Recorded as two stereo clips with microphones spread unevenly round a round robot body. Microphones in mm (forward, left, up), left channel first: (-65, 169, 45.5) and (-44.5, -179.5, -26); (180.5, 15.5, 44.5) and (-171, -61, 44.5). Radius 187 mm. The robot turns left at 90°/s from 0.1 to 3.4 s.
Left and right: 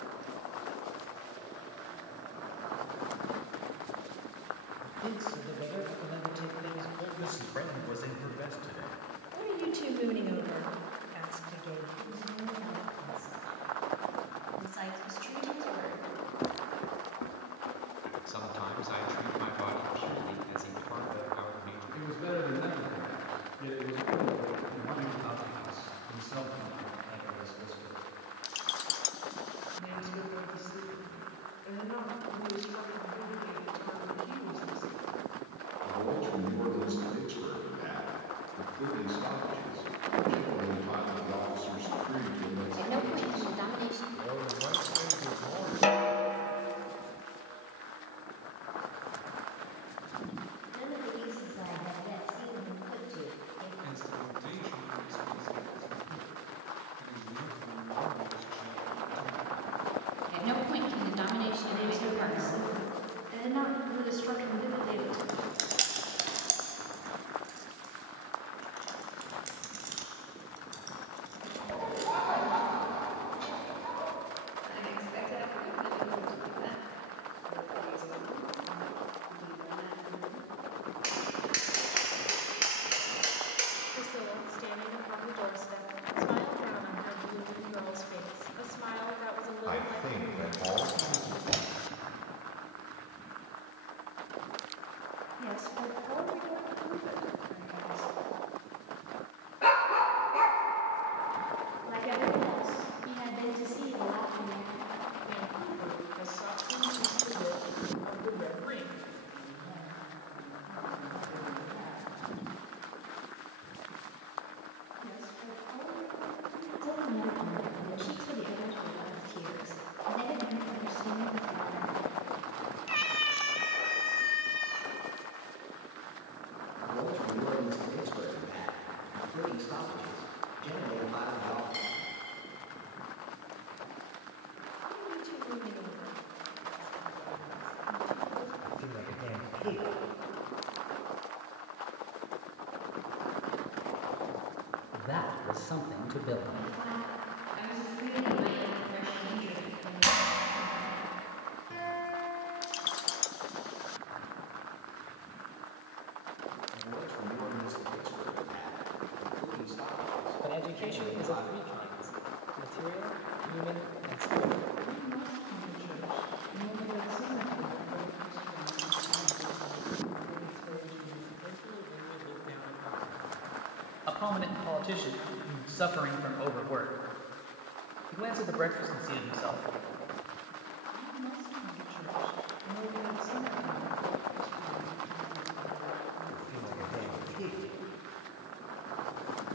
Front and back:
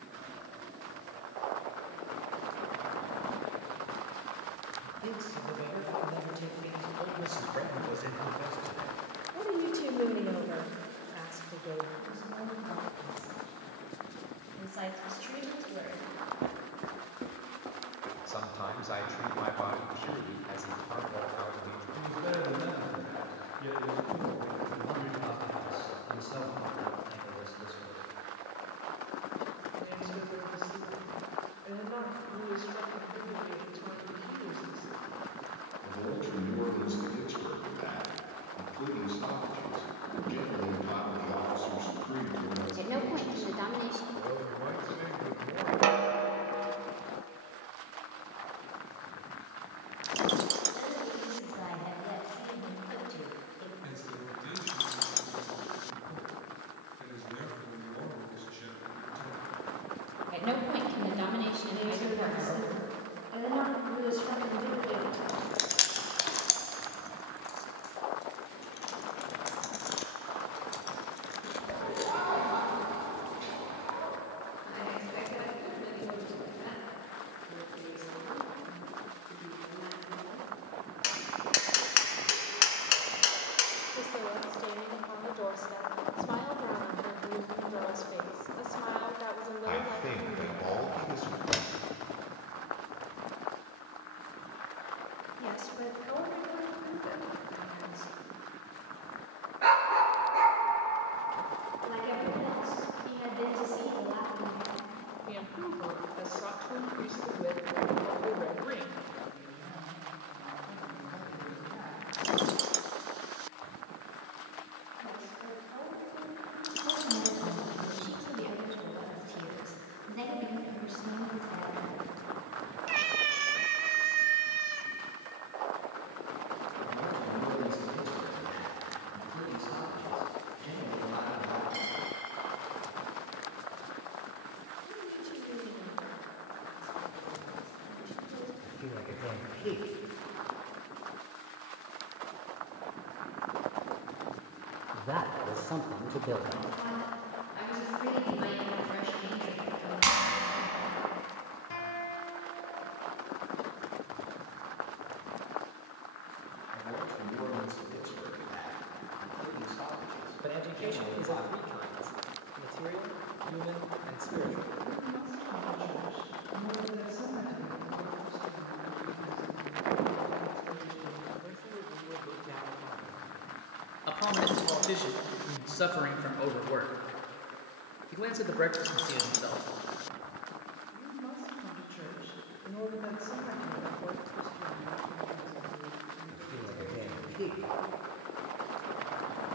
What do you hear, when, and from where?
4.8 s a man speaking: 150° right, 1.3 m
7.0 s a man speaking: 145° left, 1.2 m
9.3 s a woman speaking: 90° right, 1.2 m
12.0 s a woman speaking: 145° right, 1.9 m
14.6 s a woman speaking: 100° right, 1.8 m
16.4 s footsteps: 175° left, 0.6 m; by 18.2 s 110° left, 2.5 m
18.3 s a man speaking: 90° left, 1.4 m
21.9 s a man speaking: 170° left, 4.5 m
24.7 s a man speaking: 60° right, 3 m
29.8 s a woman speaking: 125° left, 1.8 m
35.8 s a man speaking: 50° right, 3.5 m
42.8 s a woman speaking: 100° right, 1.0 m
44.1 s a man speaking: 145° right, 1.2 m
45.8 s a snare drum: 170° left, 0.9 m
50.7 s a woman speaking: 25° left, 1.7 m
53.8 s a man speaking: 120° right, 2 m
60.3 s a woman speaking: 105° right, 1.6 m
61.7 s a woman speaking: 95° right, 2.5 m
65.3 s chewing: 40° right, 0.7 m
71.6 s laughter: 170° right, 2.5 m
74.7 s a woman speaking: 65° right, 3 m
81.0 s tapping: straight ahead, 1.2 m
84.0 s a woman speaking: 70° left, 0.9 m
89.7 s a man speaking: straight ahead, 1.2 m
91.5 s a door slam: 80° right, 0.7 m
95.4 s a woman speaking: 30° right, 1.4 m
99.6 s a dog barking: 160° left, 2.5 m
101.8 s a woman speaking: 150° right, 4 m
105.3 s a woman speaking: 95° left, 1.0 m
109.3 s a woman speaking: 80° right, 2.5 m
115.0 s a woman speaking: 175° right, 3 m
116.8 s a woman speaking: 155° left, 3 m
122.9 s a cat meowing: 170° left, 0.6 m
126.8 s a man speaking: 115° right, 2.5 m
131.7 s a dropped coin: 150° left, 4.5 m
134.8 s a woman speaking: 160° left, 1.6 m
138.6 s a man speaking: 35° left, 1.2 m
144.9 s a man speaking: 120° left, 0.9 m
146.5 s a woman speaking: 40° right, 2 m
150.0 s a clap: 150° right, 2.5 m
151.7 s a guitar: 5° left, 2.5 m
156.7 s a man speaking: 70° right, 2.5 m
160.4 s a man speaking: 170° left, 1.1 m
164.8 s a woman speaking: 145° left, 4 m
171.4 s a man speaking: 120° left, 1.2 m
174.1 s a man speaking: 10° right, 0.9 m
180.9 s a woman speaking: 65° right, 1.5 m
186.3 s a man speaking: 115° right, 1.3 m